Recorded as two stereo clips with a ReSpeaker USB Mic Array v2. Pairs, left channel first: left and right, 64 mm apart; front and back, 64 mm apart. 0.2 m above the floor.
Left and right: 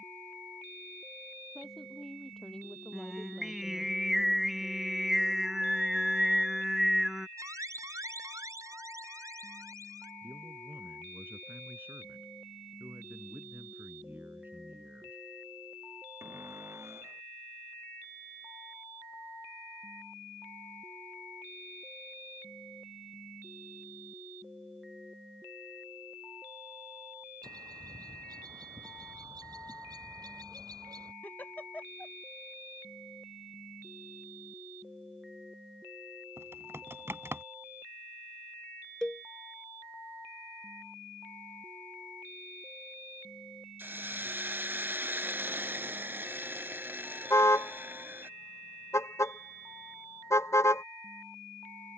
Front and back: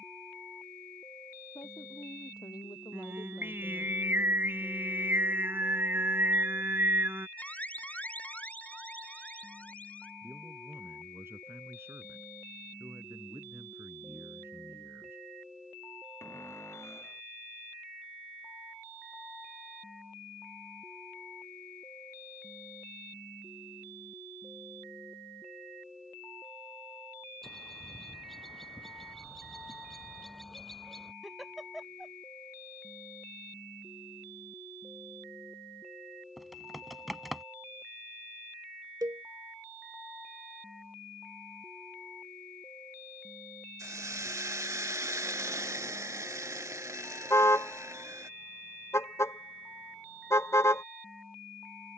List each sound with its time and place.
1.6 s a woman speaking: straight ahead; by 3.9 s 15° left
2.9 s singing: 175° right
7.4 s an alarm: 65° right
10.2 s a man speaking: 140° right
16.2 s a cupboard door: 45° right
27.4 s a bird: 85° right
31.2 s a giggle: 90° left
36.4 s typing on a keyboard: 90° right
39.0 s a cowbell: 170° left
43.8 s a hiss: 145° right
47.3 s a car horn: 45° left